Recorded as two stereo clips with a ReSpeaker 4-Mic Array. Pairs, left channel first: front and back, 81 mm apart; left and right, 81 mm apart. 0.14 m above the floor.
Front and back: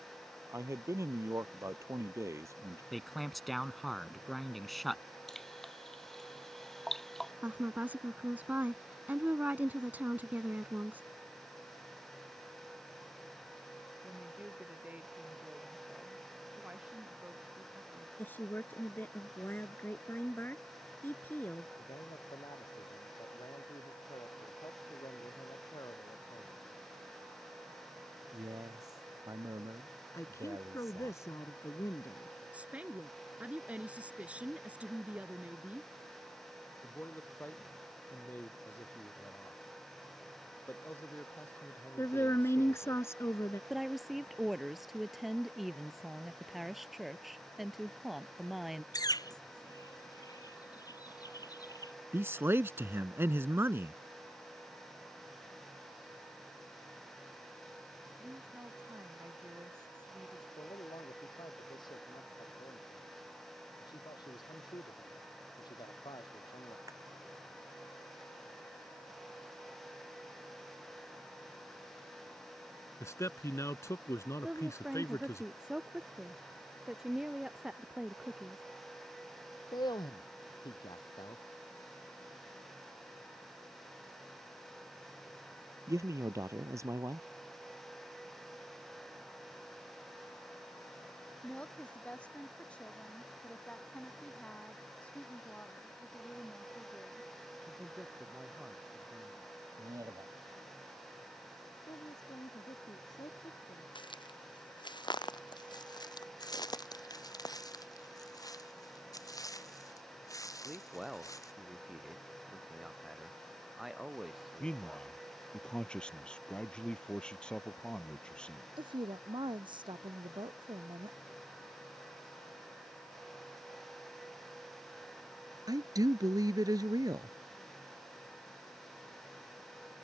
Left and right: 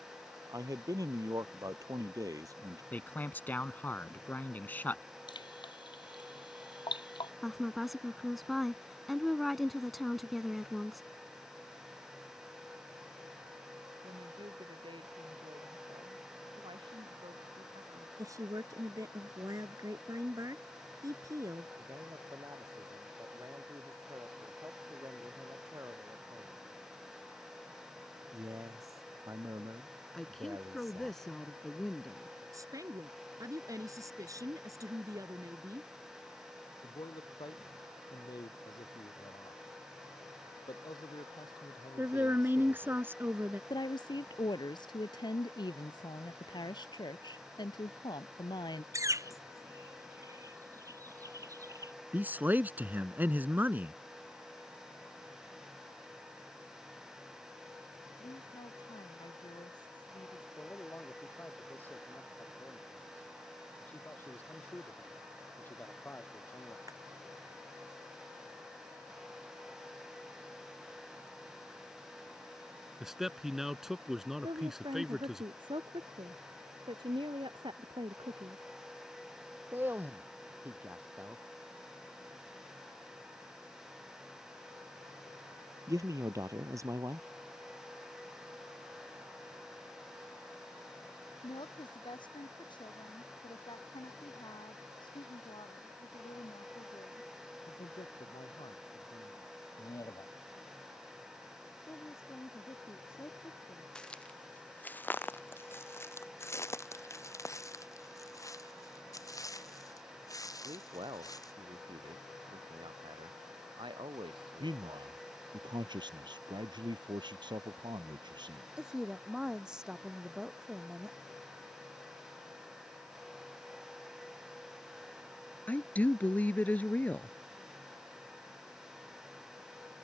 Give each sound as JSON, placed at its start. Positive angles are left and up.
{"t": 0.5, "sound": "a man speaking", "azimuth_deg": -130}
{"t": 2.9, "sound": "a man speaking", "azimuth_deg": 85}
{"t": 5.3, "sound": "dripping", "azimuth_deg": 85}
{"t": 7.4, "sound": "a woman speaking", "azimuth_deg": -175}
{"t": 14.0, "sound": "a woman speaking", "azimuth_deg": -105}
{"t": 18.2, "sound": "a woman speaking", "azimuth_deg": -60}
{"t": 21.8, "sound": "a man speaking", "azimuth_deg": -35}
{"t": 28.3, "sound": "a man speaking", "azimuth_deg": -140}
{"t": 30.1, "sound": "a woman speaking", "azimuth_deg": 10}
{"t": 32.5, "sound": "a woman speaking", "azimuth_deg": -110}
{"t": 36.8, "sound": "a man speaking", "azimuth_deg": 65}
{"t": 42.0, "sound": "a woman speaking", "azimuth_deg": -40}
{"t": 43.7, "sound": "a woman speaking", "azimuth_deg": 90}
{"t": 48.9, "sound": "a bird", "azimuth_deg": -40}
{"t": 52.1, "sound": "a man speaking", "azimuth_deg": -140}
{"t": 58.2, "sound": "a woman speaking", "azimuth_deg": 115}
{"t": 60.6, "sound": "a man speaking", "azimuth_deg": 25}
{"t": 66.9, "sound": "a clap", "azimuth_deg": -135}
{"t": 73.0, "sound": "a man speaking", "azimuth_deg": -5}
{"t": 74.4, "sound": "a woman speaking", "azimuth_deg": -100}
{"t": 79.7, "sound": "a man speaking", "azimuth_deg": -25}
{"t": 85.9, "sound": "a man speaking", "azimuth_deg": -135}
{"t": 91.4, "sound": "a woman speaking", "azimuth_deg": 75}
{"t": 97.7, "sound": "a man speaking", "azimuth_deg": 95}
{"t": 99.8, "sound": "a man speaking", "azimuth_deg": 135}
{"t": 101.9, "sound": "a woman speaking", "azimuth_deg": 30}
{"t": 104.0, "sound": "footsteps", "azimuth_deg": 10}
{"t": 110.5, "sound": "a man speaking", "azimuth_deg": -95}
{"t": 114.6, "sound": "a man speaking", "azimuth_deg": -80}
{"t": 118.8, "sound": "a woman speaking", "azimuth_deg": -170}
{"t": 125.7, "sound": "a woman speaking", "azimuth_deg": 160}